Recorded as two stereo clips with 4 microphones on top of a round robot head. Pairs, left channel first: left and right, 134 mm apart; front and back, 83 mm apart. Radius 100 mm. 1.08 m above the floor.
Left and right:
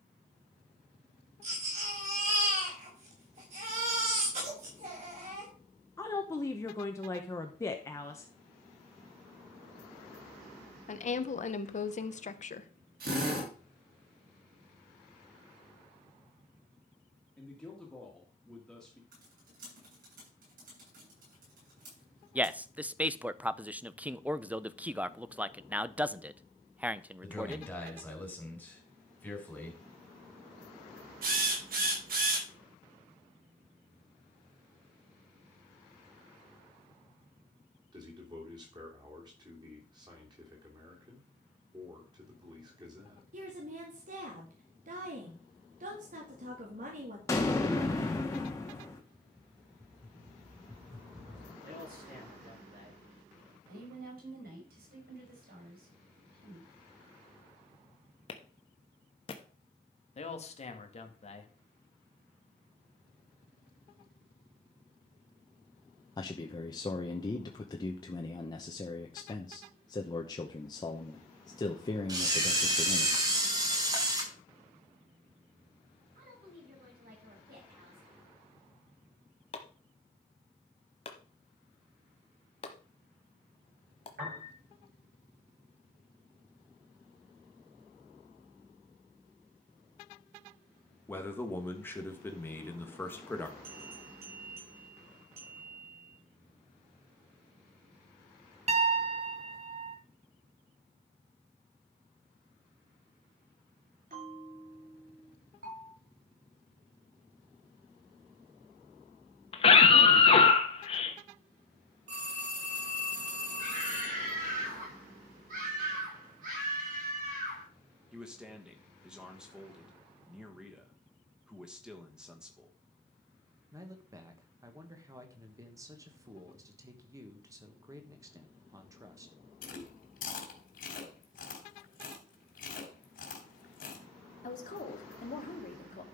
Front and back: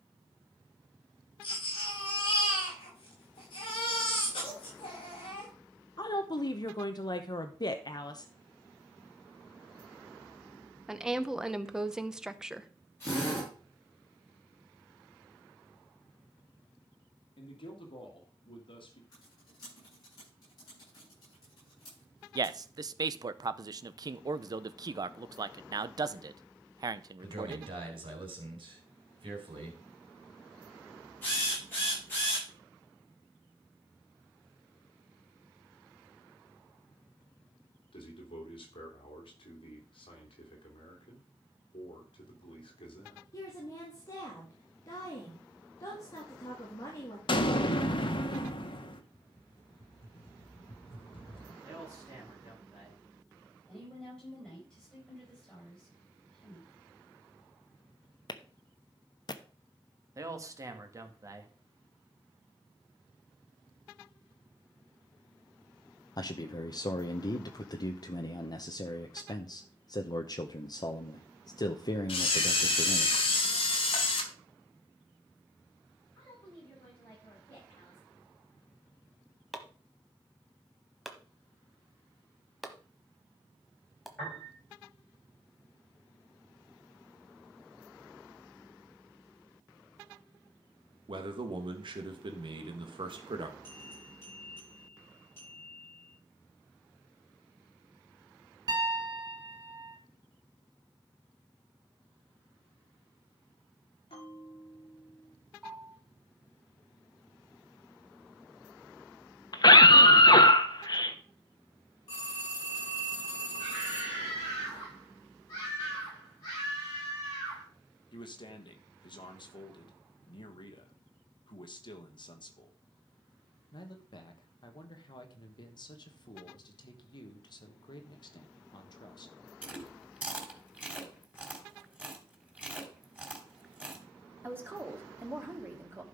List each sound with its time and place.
1.4 s a baby crying: 45° right, 5 m
6.0 s a woman speaking: 20° left, 0.9 m
10.9 s a woman speaking: 95° left, 1.1 m
13.0 s a drill: 75° right, 5.5 m
17.4 s a man speaking: 5° left, 1.8 m
19.1 s typing on a keyboard: 60° right, 7 m
22.4 s a man speaking: 165° right, 0.7 m
27.2 s a man speaking: 165° left, 4 m
31.2 s a drill: 75° right, 4.5 m
37.9 s a man speaking: 30° right, 3 m
43.3 s a woman speaking: 65° right, 2.0 m
47.3 s an explosion: 15° left, 1.2 m
49.1 s a rattle: 5° right, 2.5 m
51.6 s a man speaking: 65° right, 7.5 m
53.7 s a woman speaking: 85° right, 5 m
58.3 s a clap: 35° left, 1.0 m
60.1 s a man speaking: 130° left, 1.9 m
66.2 s a man speaking: 30° left, 0.9 m
72.1 s a camera shutter: 25° right, 1.2 m
76.1 s a woman speaking: 75° right, 7 m
79.5 s chopping: 95° left, 1.0 m
84.2 s a piano: 75° right, 8 m
91.1 s a man speaking: 165° left, 1.6 m
93.6 s a bell: 70° right, 8 m
98.7 s a piano: 130° right, 1.2 m
104.1 s a bell: 50° right, 6 m
105.6 s a bell: 90° right, 2.5 m
109.5 s a scream: 35° left, 1.1 m
112.1 s a phone ringing: 50° right, 7 m
113.6 s a scream: 60° right, 6 m
118.1 s a man speaking: 5° right, 1.6 m
123.7 s a man speaking: 25° right, 1.5 m
129.6 s chewing: 105° left, 3.5 m
134.4 s a woman speaking: 115° left, 3 m